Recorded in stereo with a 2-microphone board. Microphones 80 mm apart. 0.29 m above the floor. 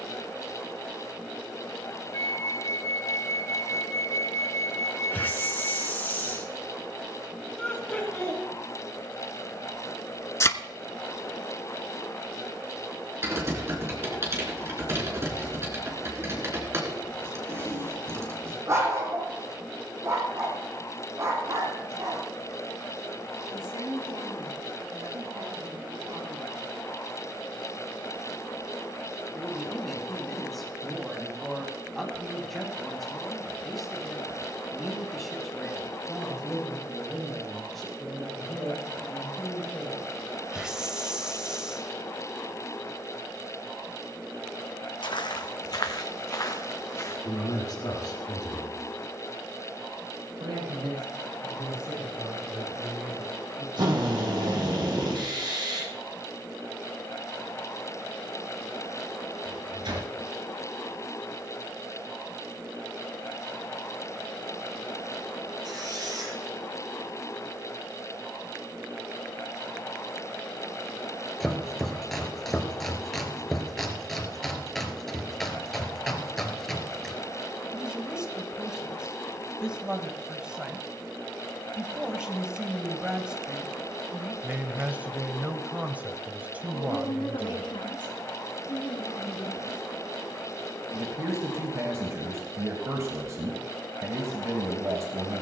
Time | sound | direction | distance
2.1 | a flute | 40° left (ahead or behind) | 1.7 m
5.1 | a hiss | 25° left (ahead or behind) | 2.5 m
7.6 | laughter | 10° left (ahead or behind) | 3 m
10.4 | a thud | 35° left (ahead or behind) | 0.6 m
13.2 | typing on a keyboard | 30° right (ahead or behind) | 3.5 m
18.7 | a dog barking | 35° right (ahead or behind) | 3.5 m
23.5 | a woman speaking | 60° right (ahead or behind) | 5 m
29.4 | a man speaking | centre (ahead or behind) | 2.5 m
36.1 | a man speaking | centre (ahead or behind) | 7 m
40.5 | a hiss | 10° right (ahead or behind) | 1.5 m
45.0 | footsteps | 75° left (ahead or behind) | 1.1 m
47.2 | a man speaking | 60° left (ahead or behind) | 4.5 m
50.4 | a man speaking | 75° right (ahead or behind) | 9 m
53.8 | a drill | 70° right (ahead or behind) | 5 m
59.4 | a microwave | 75° right (ahead or behind) | 4 m
65.6 | a squeak | 65° right (ahead or behind) | 7.5 m
71.4 | chopping | 5° left (ahead or behind) | 2 m
77.7 | a woman speaking | 10° right (ahead or behind) | 1.7 m
84.4 | a man speaking | 20° right (ahead or behind) | 1.1 m
86.7 | a woman speaking | 70° left (ahead or behind) | 2.5 m
90.9 | a man speaking | 40° right (ahead or behind) | 1.8 m